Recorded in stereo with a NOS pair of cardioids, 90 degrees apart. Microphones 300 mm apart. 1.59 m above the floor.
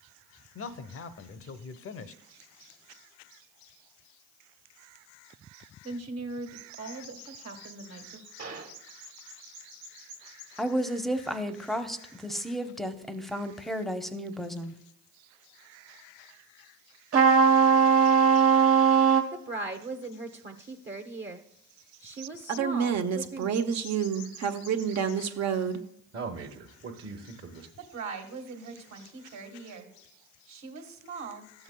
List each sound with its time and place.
0.6 s a man speaking: 50° left, 0.8 m
5.8 s a woman speaking: 60° right, 1.6 m
8.4 s a gunshot: 60° right, 1.6 m
10.6 s a woman speaking: straight ahead, 0.8 m
17.1 s a trumpet: 50° right, 1.6 m
19.3 s a woman speaking: 35° right, 0.9 m
22.5 s a woman speaking: 60° right, 0.9 m
26.1 s a man speaking: 45° right, 1.2 m
27.8 s a woman speaking: 65° right, 1.6 m